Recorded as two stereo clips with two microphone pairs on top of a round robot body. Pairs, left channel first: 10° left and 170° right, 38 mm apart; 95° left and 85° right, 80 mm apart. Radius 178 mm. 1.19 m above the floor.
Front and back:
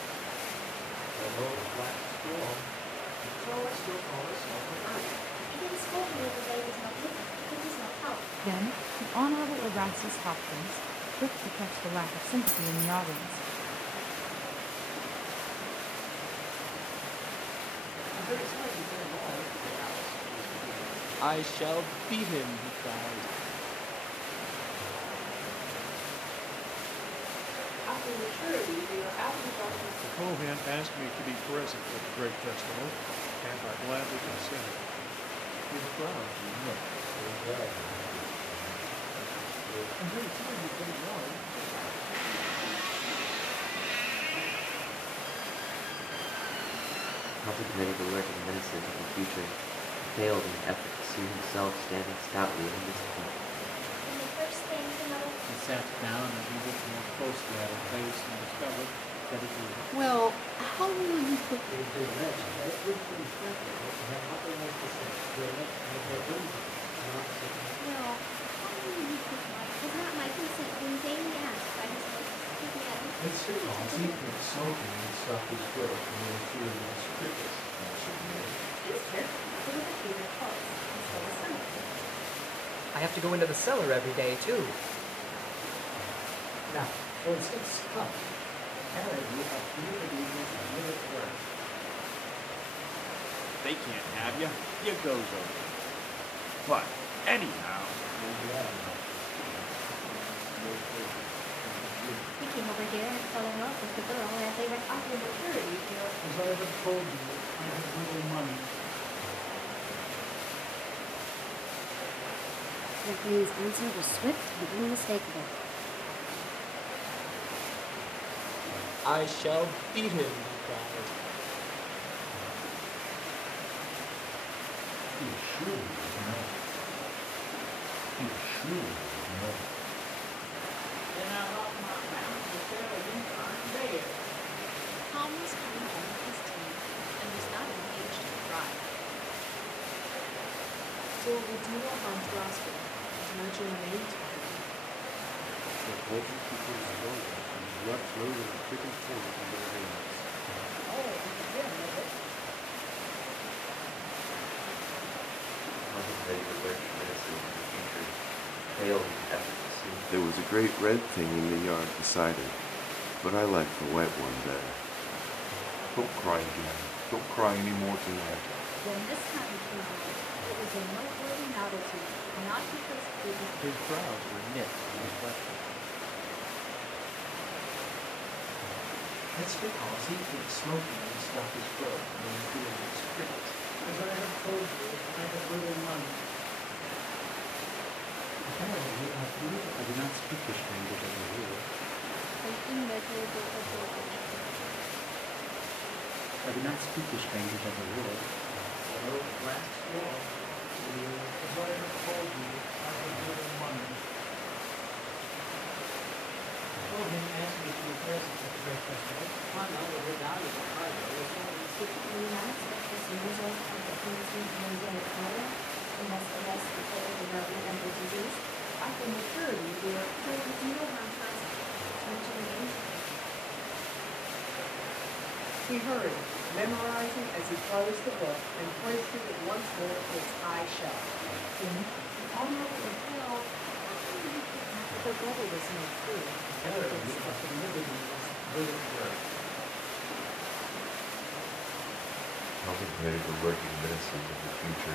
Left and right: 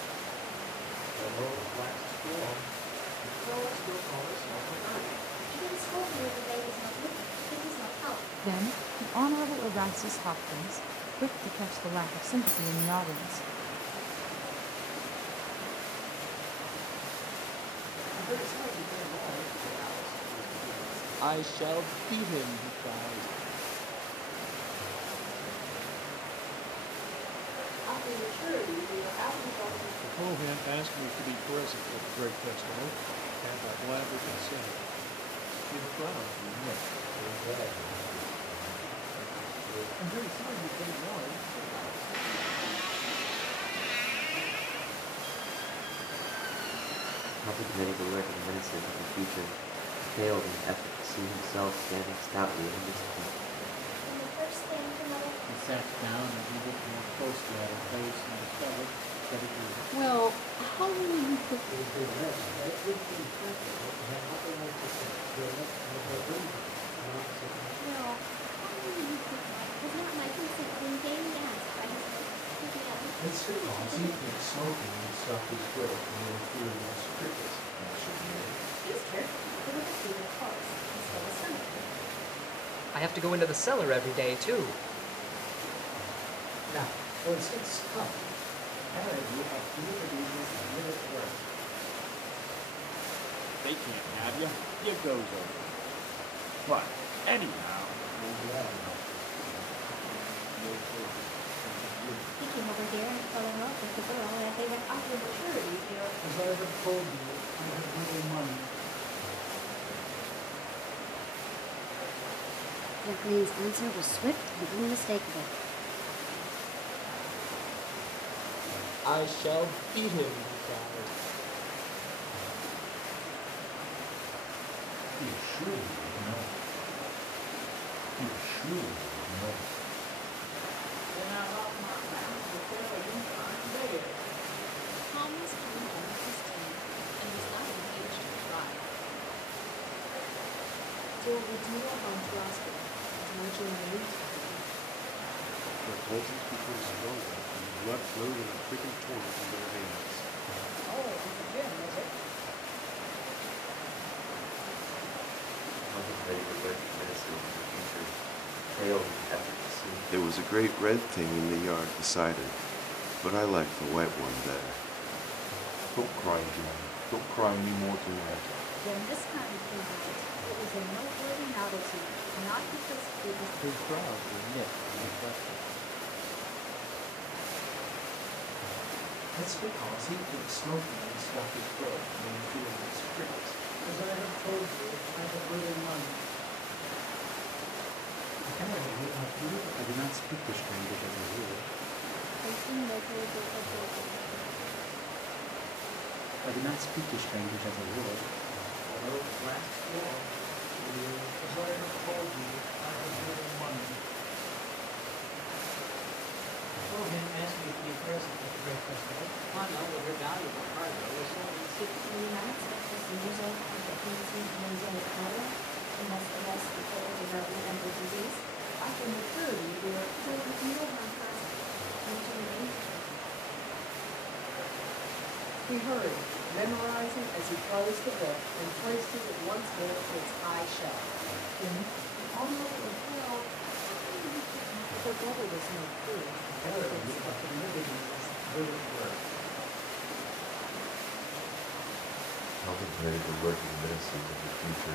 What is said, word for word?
Hello, black squall. Well, let's go call it Smoking Earth. She didn't scold me the day was not with because he's not out. Then, the Honorable Erastus Hopkins, quick to catch the lack of sympathy in the audience. I shall beat him, he cried. After maturity, we are out of the The Kohan asked me to be present at the great festival, and I gladly consented. He was proud, you know. I'm very sorry you couldn't wine. Puppet made the work of ministers of the future, failed in effort to see himself standing stoutly in this point. And the first thing another... He sat down and he looked more closely at her face and discovered that it was... Well, how will you put... Well, how will you put my... Was not my consent being daily asked by his host? It's because he thinks smoking and stuff is good and will interfere with his crickets. That should be it. He's careful. Look at the fever close. He's still a son. I have to go into the cellar every day, too. Now, for instance, come. Harry, you have community with a minute work. They can't have you. You goes over. But, anyhow... He came over here and fell in love with the girl and they went after maturity, dear. As I have told you, I have little money. McLean's answer was swift and unmistakable. I shall beat him, he cried. He is shrewd, you know. He is shrewd, you know. Then I lost my mouth to tell you I'm dead. Tom was coming home with his team and was not in a position to cry. So we do not want to ask him. Marching on the meantime. The horses became stronger and the blood flowed in a quicker torrent in their veins. Oh, again, was it? Contemplating the work of medicine in the future failed in effort to see. There was a great red thing in the yard beside it, but I liked the white one better. Don't cry again. Don't cry any more tonight. Then this time it came out. It was a noteworthy novelty, not because it was... His brows were knit and reflective. That's because he thinks smoking and stuff is good and he feels it's crickets. As I have told you, I have little money. Apparently, I believe I do not speak the language as a rule. I think that you will I do not speak this language as a rule. Hello, black squall. As I have told you, I have little money. Kohan asked me to be present at the great festival. I know that her valuable cargo was sold in sixteen months at the years old of the Queen's Mosaic Cargo, unless the rest before the government and the disease. After maturity, we are told with no harm present until the meantime. He hurried, memorizing as he closed the book and placed it once more to its high shelf. Then, almost in hell, the brother was no fool. Evidence of the liberties wouldn't work. Contemplated the working medicine of the future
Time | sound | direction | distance
1.1 | a man speaking | 15° right | 7 m
3.4 | a man speaking | 60° right | 6.5 m
5.5 | a woman speaking | 15° right | 5 m
8.4 | a woman speaking | 135° right | 0.5 m
12.5 | keys jangling | 155° left | 0.6 m
18.1 | a man speaking | 45° right | 3 m
21.2 | a woman speaking | 60° right | 0.5 m
27.9 | a woman speaking | 60° right | 7.5 m
30.0 | a man speaking | 95° right | 0.5 m
35.7 | a man speaking | straight ahead | 0.8 m
37.1 | a man speaking | 80° right | 5.5 m
40.0 | a man speaking | straight behind | 0.9 m
42.1 | a squeak | straight behind | 0.9 m
47.4 | a man speaking | 50° right | 0.9 m
54.1 | a woman speaking | 65° right | 3 m
55.5 | a man speaking | 85° right | 1.1 m
59.9 | a woman speaking | 100° left | 0.9 m
61.7 | a man speaking | 70° right | 5 m
67.8 | a woman speaking | 30° right | 0.9 m
69.8 | a woman speaking | 70° right | 1.1 m
73.2 | a man speaking | 25° right | 3 m
78.8 | a woman speaking | 20° right | 3 m
82.9 | a man speaking | 160° right | 1.1 m
86.7 | a man speaking | 10° right | 7 m
88.8 | a man speaking | 120° right | 2.5 m
93.6 | a man speaking | 65° right | 0.7 m
98.2 | a man speaking | 150° right | 4 m
102.4 | a woman speaking | 95° right | 1.6 m
104.9 | a woman speaking | 10° right | 5.5 m
106.2 | a man speaking | 50° right | 4 m
113.0 | a woman speaking | 150° right | 0.7 m
119.0 | a woman speaking | 100° left | 1.2 m
125.2 | a man speaking | 135° right | 3 m
128.2 | a man speaking | 25° right | 2.5 m
131.1 | a woman speaking | 60° right | 2.5 m
135.1 | a woman speaking | 115° left | 0.7 m
141.2 | a woman speaking | 105° left | 1.4 m
145.9 | a man speaking | 175° left | 0.9 m
150.9 | a woman speaking | 160° right | 1.6 m
155.9 | a man speaking | 30° right | 2.5 m
160.1 | a man speaking | straight ahead | 0.7 m
166.0 | a man speaking | 75° left | 0.9 m
168.8 | a woman speaking | 155° left | 1.2 m
173.6 | a man speaking | 125° left | 0.5 m
179.3 | a man speaking | 45° right | 5 m
183.8 | a man speaking | 30° right | 5 m
188.4 | a man speaking | 5° left | 5 m
189.8 | a man speaking | 135° right | 1.0 m
192.4 | a woman speaking | 90° right | 0.7 m
196.4 | a man speaking | 130° right | 1.1 m
198.8 | a man speaking | 50° right | 5 m
201.4 | a man speaking | 10° left | 2 m
206.7 | a man speaking | 15° right | 5 m
209.5 | a man speaking | 160° right | 1.7 m
212.1 | a woman speaking | 15° right | 4 m
218.8 | a woman speaking | 35° left | 2.0 m
220.2 | a woman speaking | 65° right | 7.5 m
225.7 | a woman speaking | 115° right | 2.5 m
231.6 | a woman speaking | 45° right | 7 m
233.0 | a woman speaking | 65° right | 5 m
234.9 | a woman speaking | 65° right | 1.0 m
236.5 | a man speaking | 45° left | 2.5 m
242.6 | a man speaking | 70° left | 1.0 m